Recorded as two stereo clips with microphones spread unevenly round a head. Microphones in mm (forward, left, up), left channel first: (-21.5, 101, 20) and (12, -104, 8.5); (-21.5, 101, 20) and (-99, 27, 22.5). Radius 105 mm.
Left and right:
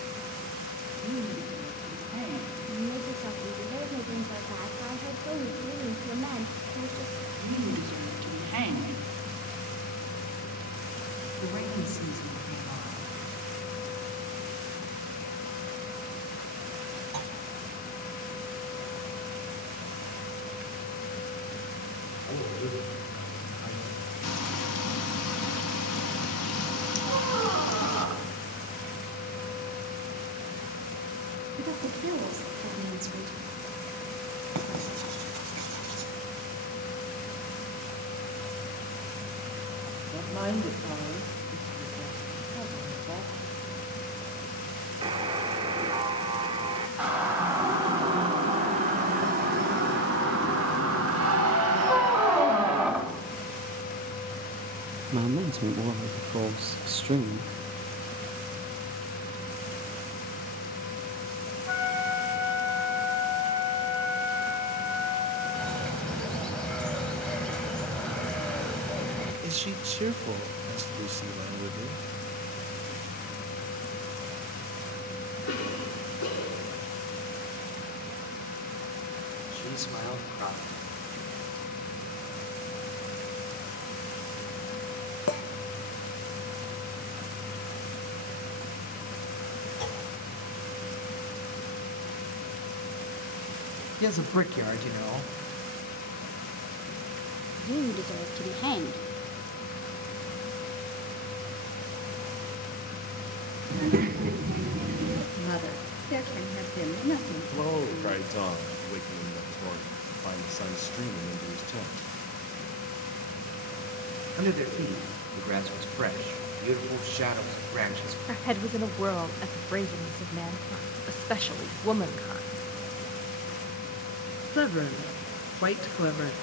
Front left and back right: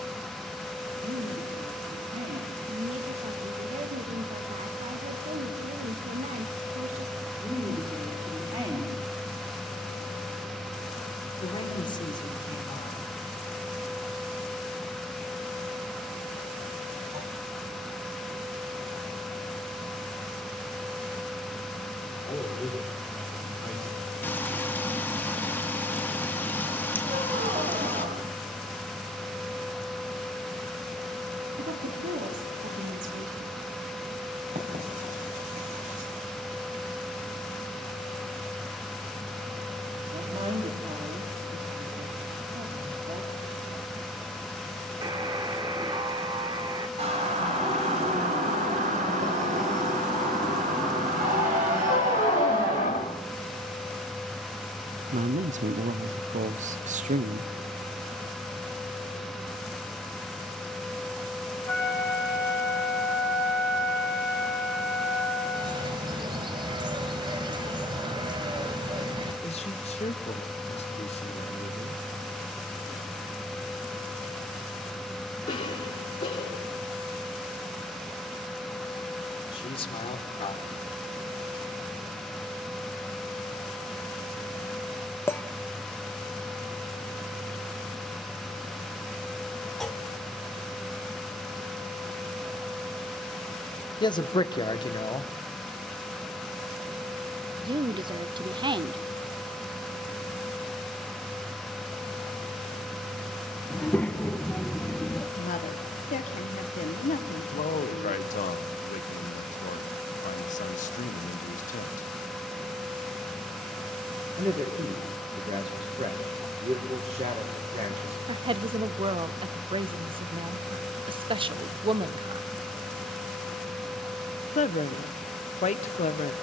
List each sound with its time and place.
0.9 s a woman speaking: 145° right, 4 m
2.7 s a woman speaking: 160° right, 1.8 m
7.3 s a woman speaking: 65° right, 3 m
11.4 s a woman speaking: 90° left, 5.5 m
17.1 s a clunk: 80° right, 2.5 m
22.2 s a man speaking: 130° left, 6.5 m
24.2 s frying: 115° left, 2 m
27.1 s a squeak: 90° right, 2.5 m
31.6 s a woman speaking: 125° right, 4 m
34.5 s writing: 95° right, 3.5 m
40.1 s a woman speaking: 170° right, 3.5 m
45.0 s a buzzer: 135° right, 1.3 m
47.0 s a siren: 165° right, 6.5 m; by 52.9 s 95° right, 8 m
51.9 s a squeak: 10° left, 2 m
55.1 s a man speaking: 145° right, 0.7 m
61.7 s a flute: 110° left, 6 m
65.5 s a bird: 175° right, 2.5 m
69.4 s a man speaking: 15° right, 0.8 m
75.5 s a cough: 90° left, 6 m
79.5 s a man speaking: 80° left, 4 m
85.3 s a clink: 115° left, 1.2 m
89.8 s a clunk: 130° left, 2.5 m
94.0 s a man speaking: 95° left, 1.5 m
97.6 s a woman speaking: 170° left, 0.7 m
103.7 s a child speaking: 40° right, 0.7 m
105.4 s a woman speaking: 45° left, 1.6 m
107.5 s a man speaking: 40° left, 1.2 m
114.4 s a man speaking: 80° right, 2.0 m
118.3 s a woman speaking: straight behind, 0.9 m
124.5 s a woman speaking: 65° left, 0.9 m